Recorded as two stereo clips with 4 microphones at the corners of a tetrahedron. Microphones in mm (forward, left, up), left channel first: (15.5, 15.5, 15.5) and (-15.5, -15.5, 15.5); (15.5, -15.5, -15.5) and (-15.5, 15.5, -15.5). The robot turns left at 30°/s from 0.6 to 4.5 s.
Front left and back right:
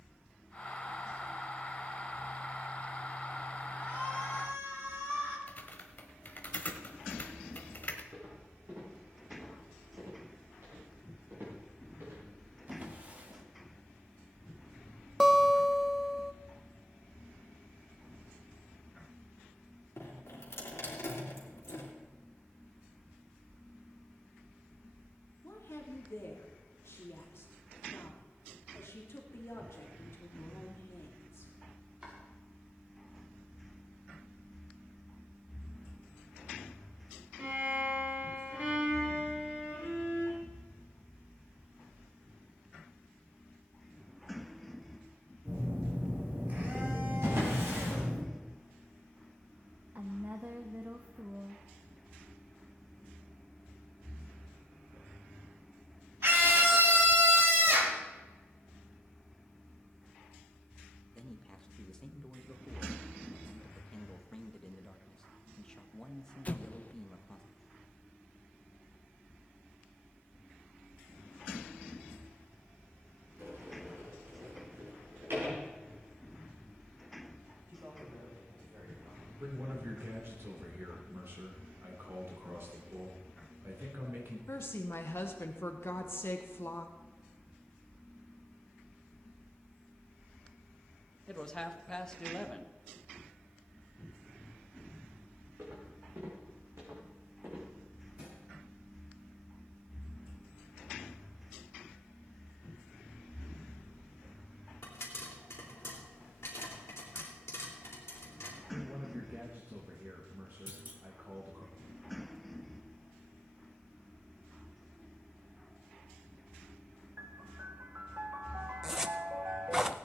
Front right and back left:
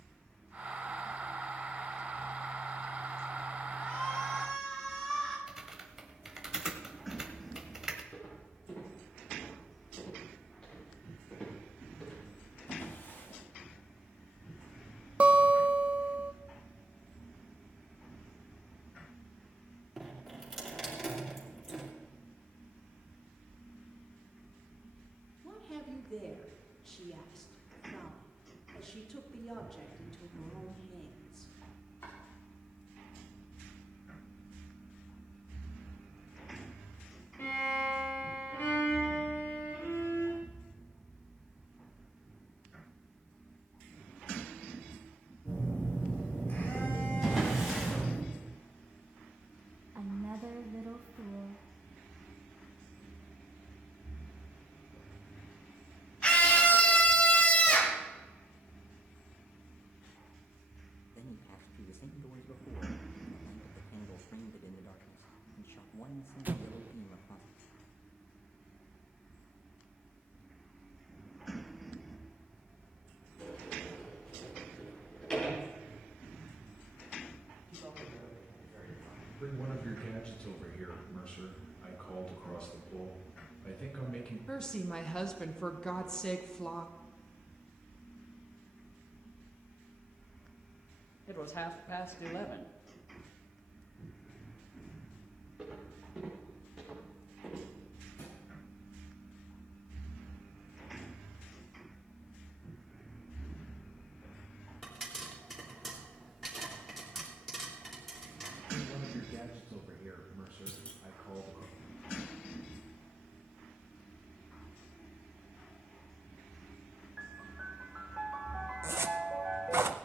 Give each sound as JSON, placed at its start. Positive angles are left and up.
{"t": 3.7, "sound": "a shout", "azimuth_deg": -100, "distance_m": 7.0}
{"t": 5.5, "sound": "typing on a keyboard", "azimuth_deg": 60, "distance_m": 1.4}
{"t": 8.1, "sound": "footsteps", "azimuth_deg": -95, "distance_m": 5.5}
{"t": 12.7, "sound": "a drawer", "azimuth_deg": -80, "distance_m": 1.8}
{"t": 15.2, "sound": "a guitar", "azimuth_deg": 145, "distance_m": 0.7}
{"t": 20.0, "sound": "dripping", "azimuth_deg": 45, "distance_m": 3.0}
{"t": 25.4, "sound": "a woman speaking", "azimuth_deg": 35, "distance_m": 2.5}
{"t": 32.0, "sound": "chopping", "azimuth_deg": -70, "distance_m": 4.0}
{"t": 37.4, "sound": "a violin", "azimuth_deg": -85, "distance_m": 5.5}
{"t": 40.4, "sound": "an explosion", "azimuth_deg": -50, "distance_m": 1.8}
{"t": 45.5, "sound": "a phone buzzing", "azimuth_deg": -85, "distance_m": 3.5}
{"t": 47.2, "sound": "a drawer", "azimuth_deg": -140, "distance_m": 5.0}
{"t": 50.0, "sound": "a woman speaking", "azimuth_deg": 180, "distance_m": 0.8}
{"t": 56.2, "sound": "a scream", "azimuth_deg": -105, "distance_m": 3.0}
{"t": 61.1, "sound": "a man speaking", "azimuth_deg": -30, "distance_m": 1.2}
{"t": 66.5, "sound": "an explosion", "azimuth_deg": 95, "distance_m": 0.6}
{"t": 73.4, "sound": "a sliding door", "azimuth_deg": -115, "distance_m": 6.0}
{"t": 77.7, "sound": "a man speaking", "azimuth_deg": -165, "distance_m": 5.5}
{"t": 79.4, "sound": "a man speaking", "azimuth_deg": -110, "distance_m": 4.0}
{"t": 84.5, "sound": "a woman speaking", "azimuth_deg": 30, "distance_m": 1.0}
{"t": 91.3, "sound": "a man speaking", "azimuth_deg": -30, "distance_m": 1.3}
{"t": 95.6, "sound": "footsteps", "azimuth_deg": -145, "distance_m": 4.5}
{"t": 98.2, "sound": "a thud", "azimuth_deg": -75, "distance_m": 6.5}
{"t": 104.8, "sound": "a pop", "azimuth_deg": 45, "distance_m": 3.0}
{"t": 108.7, "sound": "a man speaking", "azimuth_deg": -175, "distance_m": 1.7}
{"t": 110.7, "sound": "a clunk", "azimuth_deg": -105, "distance_m": 1.4}
{"t": 117.2, "sound": "a piano", "azimuth_deg": -155, "distance_m": 1.2}
{"t": 118.8, "sound": "a zipper", "azimuth_deg": 145, "distance_m": 0.7}